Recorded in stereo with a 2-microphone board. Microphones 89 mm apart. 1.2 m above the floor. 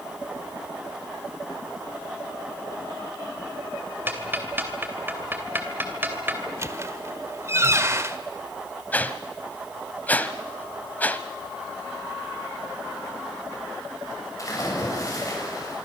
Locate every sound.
4.1 s ticking: 25° right (ahead or behind), 2.5 m
6.5 s a squeak: 30° right (ahead or behind), 1.0 m
8.9 s a whoosh: 20° left (ahead or behind), 1.1 m
14.4 s a splash: 40° left (ahead or behind), 7 m